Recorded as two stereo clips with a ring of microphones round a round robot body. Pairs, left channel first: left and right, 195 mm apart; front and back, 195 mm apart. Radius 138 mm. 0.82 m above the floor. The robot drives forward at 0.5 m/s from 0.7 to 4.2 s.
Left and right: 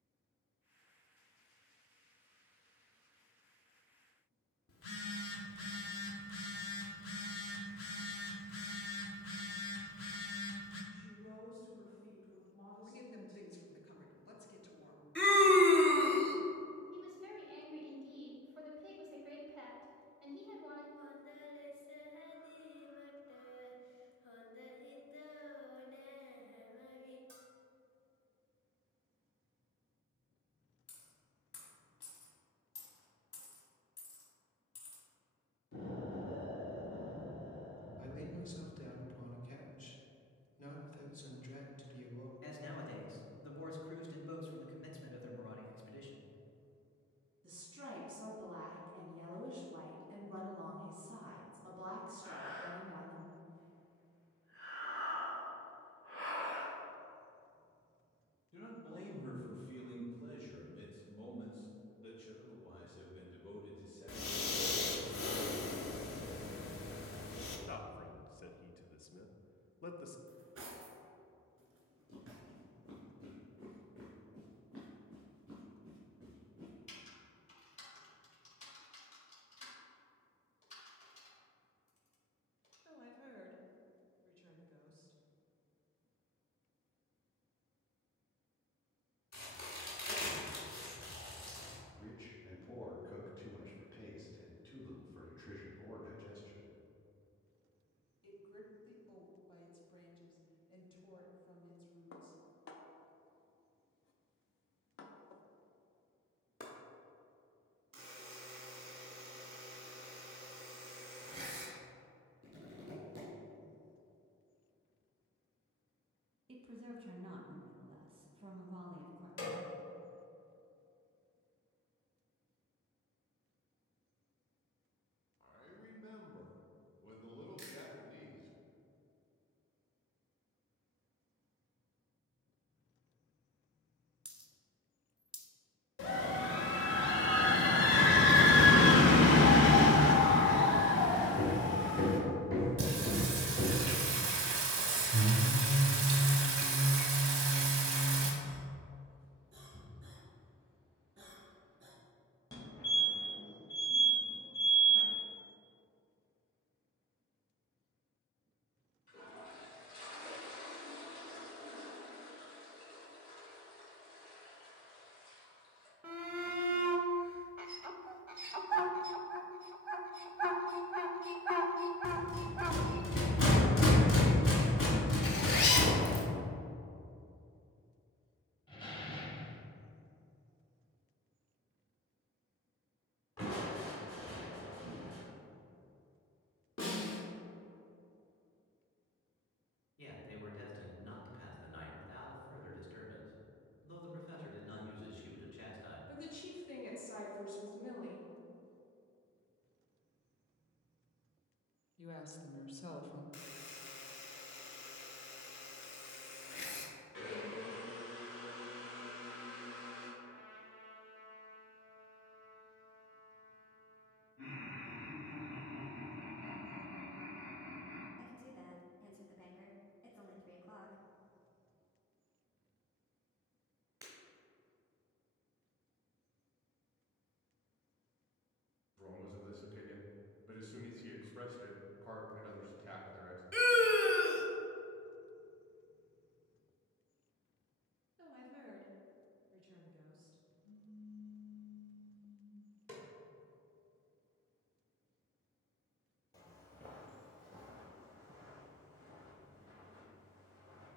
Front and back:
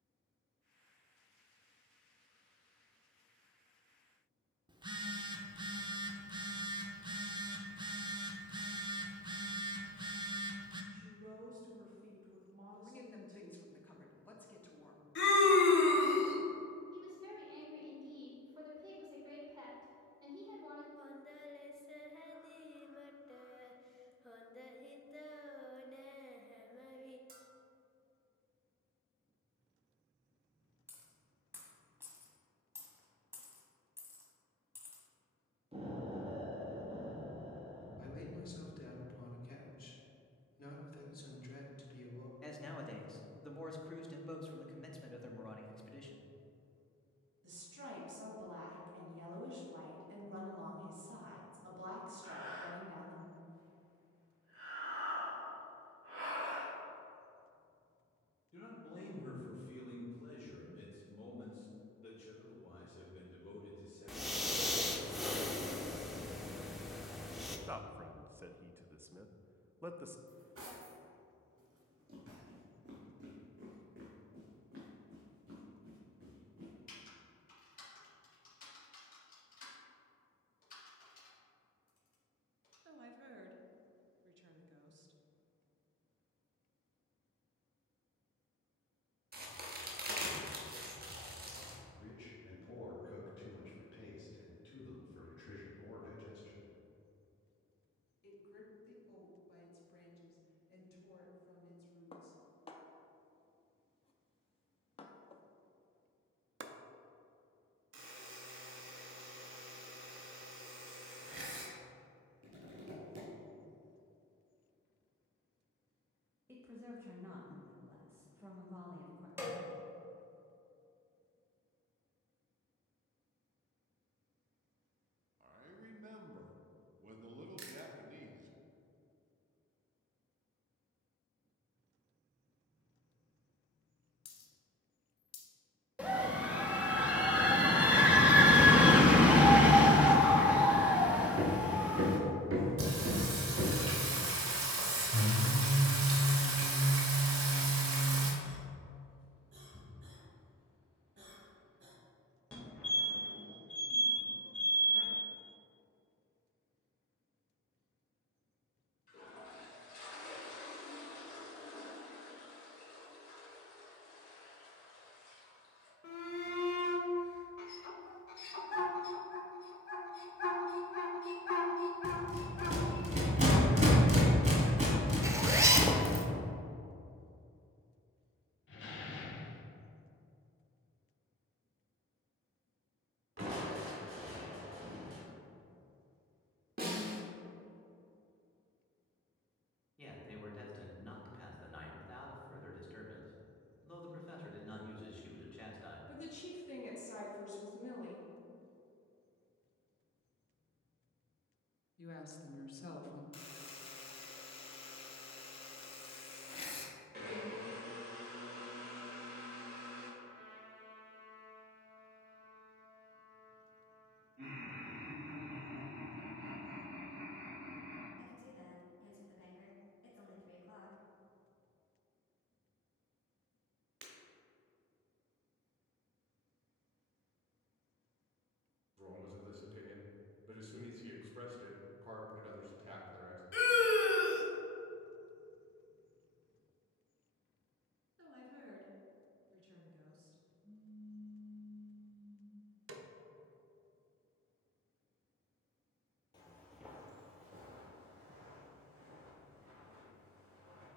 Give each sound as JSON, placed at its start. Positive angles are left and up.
{"t": 4.7, "sound": "a phone buzzing", "azimuth_deg": 110, "distance_m": 0.7}
{"t": 10.9, "sound": "a woman speaking", "azimuth_deg": 135, "distance_m": 1.0}
{"t": 12.8, "sound": "a woman speaking", "azimuth_deg": 80, "distance_m": 1.2}
{"t": 15.2, "sound": "a scream", "azimuth_deg": 5, "distance_m": 1.7}
{"t": 16.9, "sound": "a woman speaking", "azimuth_deg": -170, "distance_m": 0.8}
{"t": 21.0, "sound": "singing", "azimuth_deg": 90, "distance_m": 1.0}
{"t": 27.3, "sound": "a bell", "azimuth_deg": 170, "distance_m": 0.7}
{"t": 30.9, "sound": "a dropped coin", "azimuth_deg": 100, "distance_m": 1.6}
{"t": 35.7, "sound": "an explosion", "azimuth_deg": 125, "distance_m": 1.3}
{"t": 38.0, "sound": "a man speaking", "azimuth_deg": 40, "distance_m": 1.6}
{"t": 42.4, "sound": "a man speaking", "azimuth_deg": 85, "distance_m": 1.2}
{"t": 47.4, "sound": "a woman speaking", "azimuth_deg": -160, "distance_m": 1.3}
{"t": 52.2, "sound": "breathing", "azimuth_deg": 170, "distance_m": 1.6}
{"t": 58.5, "sound": "a man speaking", "azimuth_deg": 40, "distance_m": 1.2}
{"t": 64.1, "sound": "breathing", "azimuth_deg": 90, "distance_m": 0.8}
{"t": 67.7, "sound": "a man speaking", "azimuth_deg": 105, "distance_m": 0.5}
{"t": 70.3, "sound": "cutlery clinking", "azimuth_deg": -135, "distance_m": 0.8}
{"t": 72.1, "sound": "footsteps", "azimuth_deg": 145, "distance_m": 1.9}
{"t": 76.9, "sound": "typing on a keyboard", "azimuth_deg": 40, "distance_m": 2.0}
{"t": 82.8, "sound": "a woman speaking", "azimuth_deg": 175, "distance_m": 0.7}
{"t": 89.3, "sound": "a crack", "azimuth_deg": 140, "distance_m": 1.2}
{"t": 92.0, "sound": "a man speaking", "azimuth_deg": 15, "distance_m": 1.4}
{"t": 98.2, "sound": "a woman speaking", "azimuth_deg": 30, "distance_m": 1.7}
{"t": 102.1, "sound": "dishes clattering", "azimuth_deg": 65, "distance_m": 0.7}
{"t": 106.6, "sound": "chopping", "azimuth_deg": 155, "distance_m": 0.5}
{"t": 107.9, "sound": "a buzzer", "azimuth_deg": -160, "distance_m": 1.1}
{"t": 112.4, "sound": "tapping", "azimuth_deg": -150, "distance_m": 2.0}
{"t": 116.5, "sound": "a woman speaking", "azimuth_deg": -115, "distance_m": 0.6}
{"t": 119.4, "sound": "a snare drum", "azimuth_deg": 100, "distance_m": 1.9}
{"t": 125.4, "sound": "a man speaking", "azimuth_deg": 150, "distance_m": 0.6}
{"t": 127.6, "sound": "chewing", "azimuth_deg": -175, "distance_m": 0.7}
{"t": 134.2, "sound": "a dropped coin", "azimuth_deg": -5, "distance_m": 1.1}
{"t": 136.0, "sound": "a scream", "azimuth_deg": 95, "distance_m": 1.0}
{"t": 141.4, "sound": "hammering", "azimuth_deg": 170, "distance_m": 1.0}
{"t": 142.8, "sound": "singing", "azimuth_deg": -140, "distance_m": 0.6}
{"t": 148.4, "sound": "a cough", "azimuth_deg": -160, "distance_m": 1.8}
{"t": 152.5, "sound": "a fire alarm", "azimuth_deg": 75, "distance_m": 1.8}
{"t": 159.1, "sound": "a toilet flushing", "azimuth_deg": 45, "distance_m": 2.0}
{"t": 166.0, "sound": "a shout", "azimuth_deg": -10, "distance_m": 0.6}
{"t": 172.0, "sound": "a rattle", "azimuth_deg": 125, "distance_m": 1.7}
{"t": 175.2, "sound": "a zipper", "azimuth_deg": 105, "distance_m": 0.6}
{"t": 178.7, "sound": "a door slam", "azimuth_deg": 20, "distance_m": 1.1}
{"t": 183.4, "sound": "crushing", "azimuth_deg": 170, "distance_m": 1.7}
{"t": 186.8, "sound": "a snare drum", "azimuth_deg": 135, "distance_m": 1.5}
{"t": 190.0, "sound": "a man speaking", "azimuth_deg": 85, "distance_m": 2.0}
{"t": 196.1, "sound": "a woman speaking", "azimuth_deg": 50, "distance_m": 1.2}
{"t": 202.0, "sound": "a woman speaking", "azimuth_deg": 30, "distance_m": 0.8}
{"t": 203.3, "sound": "a buzzer", "azimuth_deg": 65, "distance_m": 1.0}
{"t": 207.1, "sound": "a blender", "azimuth_deg": 140, "distance_m": 2.0}
{"t": 210.2, "sound": "a trumpet", "azimuth_deg": 150, "distance_m": 1.9}
{"t": 214.4, "sound": "laughter", "azimuth_deg": 140, "distance_m": 1.9}
{"t": 218.2, "sound": "a woman speaking", "azimuth_deg": 10, "distance_m": 1.2}
{"t": 224.0, "sound": "breaking glass", "azimuth_deg": -170, "distance_m": 0.9}
{"t": 229.0, "sound": "a man speaking", "azimuth_deg": 170, "distance_m": 1.1}
{"t": 233.5, "sound": "a scream", "azimuth_deg": 5, "distance_m": 1.6}
{"t": 238.2, "sound": "a woman speaking", "azimuth_deg": -145, "distance_m": 1.4}
{"t": 240.6, "sound": "a pop", "azimuth_deg": 105, "distance_m": 1.7}
{"t": 242.9, "sound": "a snare drum", "azimuth_deg": 175, "distance_m": 0.6}
{"t": 246.3, "sound": "footsteps", "azimuth_deg": 40, "distance_m": 0.9}